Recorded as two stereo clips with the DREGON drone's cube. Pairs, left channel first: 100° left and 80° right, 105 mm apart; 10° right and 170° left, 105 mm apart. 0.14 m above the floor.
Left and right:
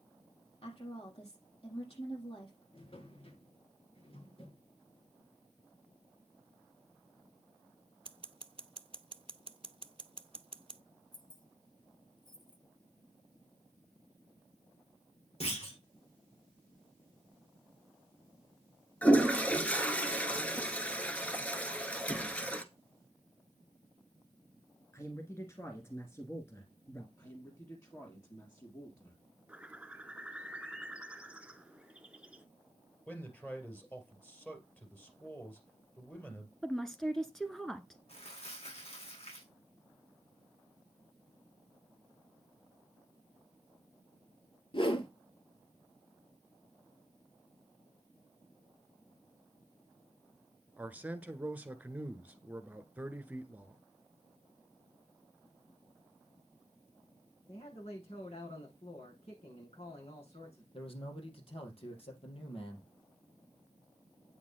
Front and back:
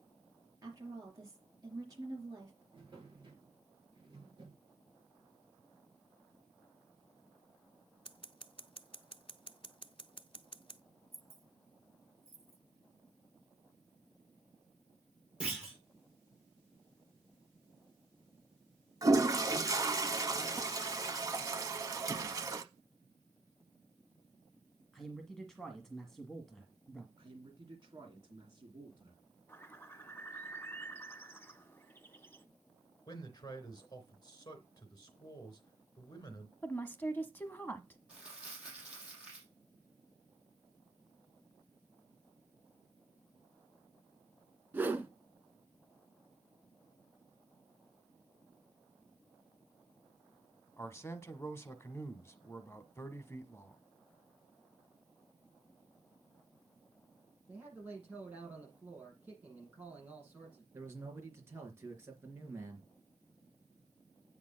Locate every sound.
0.6 s a woman speaking: 120° left, 4.5 m
2.7 s a drawer: 130° left, 7 m
8.1 s scissors: 50° right, 0.5 m
11.1 s keys jangling: 120° left, 1.5 m
15.4 s a clunk: 90° left, 4.5 m
19.0 s a toilet flushing: 165° left, 0.9 m
24.9 s a man speaking: 75° left, 1.4 m
27.2 s a man speaking: 150° left, 2.5 m
29.5 s a bird: 25° right, 0.9 m
33.1 s a man speaking: 30° left, 3 m
36.6 s a woman speaking: 20° left, 1.1 m
38.1 s crumpling: 90° left, 4.5 m
44.7 s a whoosh: 100° left, 1.0 m
50.8 s a man speaking: 30° right, 1.1 m
57.5 s a man speaking: 95° left, 7.5 m
60.7 s a man speaking: 110° left, 3.5 m